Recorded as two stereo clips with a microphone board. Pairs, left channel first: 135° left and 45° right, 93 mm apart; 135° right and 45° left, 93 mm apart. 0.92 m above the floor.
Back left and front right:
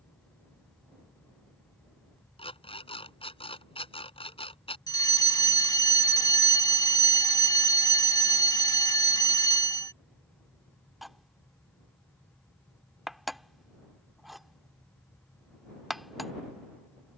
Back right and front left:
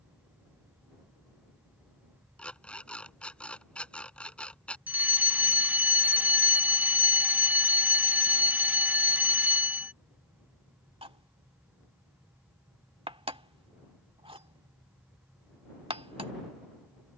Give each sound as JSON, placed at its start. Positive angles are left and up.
{"t": 2.4, "sound": "an alarm clock", "azimuth_deg": 145}
{"t": 4.9, "sound": "a fire alarm", "azimuth_deg": 110}
{"t": 11.0, "sound": "cutlery clinking", "azimuth_deg": 45}